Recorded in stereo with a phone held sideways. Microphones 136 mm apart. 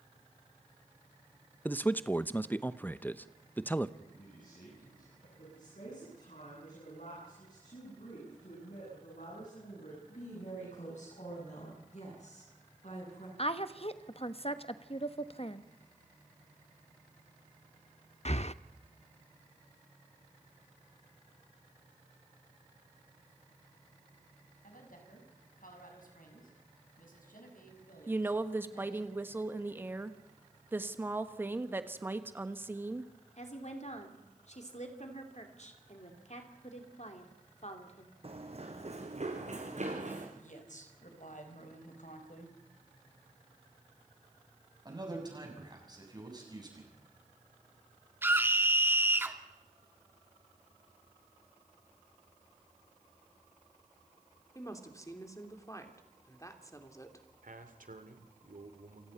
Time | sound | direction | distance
1.6 | a man speaking | 15° left (ahead or behind) | 0.7 m
4.0 | a man speaking | 80° left | 7.5 m
5.4 | a woman speaking | 70° left (ahead or behind) | 9.5 m
10.1 | a woman speaking | 65° left (ahead or behind) | 7.5 m
11.9 | a woman speaking | 60° left (ahead or behind) | 9 m
13.4 | a woman speaking | 45° left (ahead or behind) | 1.2 m
18.2 | breathing | 55° left (ahead or behind) | 0.6 m
24.6 | a woman speaking | 85° left | 6 m
28.1 | a woman speaking | 15° right (ahead or behind) | 1.3 m
33.4 | a woman speaking | 55° left (ahead or behind) | 2.5 m
38.2 | running footsteps | 45° right (ahead or behind) | 2.5 m
40.4 | a woman speaking | 65° left (ahead or behind) | 4 m
44.9 | a man speaking | 30° right (ahead or behind) | 7.5 m
48.2 | a scream | 15° right (ahead or behind) | 2 m
54.5 | a woman speaking | 20° left (ahead or behind) | 3 m
57.4 | a man speaking | 80° right | 2.5 m